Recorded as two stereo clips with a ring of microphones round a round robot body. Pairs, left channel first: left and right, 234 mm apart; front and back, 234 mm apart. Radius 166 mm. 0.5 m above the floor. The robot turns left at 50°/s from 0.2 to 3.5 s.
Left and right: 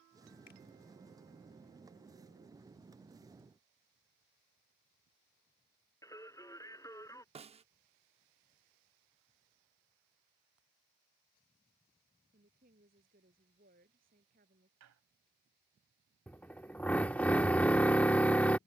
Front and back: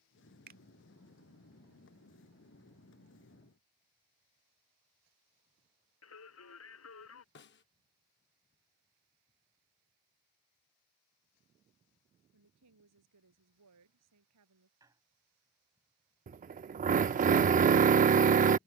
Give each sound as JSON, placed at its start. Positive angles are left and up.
{"t": 0.5, "sound": "a finger snap", "azimuth_deg": 140}
{"t": 6.0, "sound": "singing", "azimuth_deg": 15}
{"t": 7.3, "sound": "a snare drum", "azimuth_deg": -30}
{"t": 12.3, "sound": "a woman speaking", "azimuth_deg": -155}
{"t": 14.8, "sound": "a squeak", "azimuth_deg": -100}
{"t": 16.3, "sound": "a drill", "azimuth_deg": 170}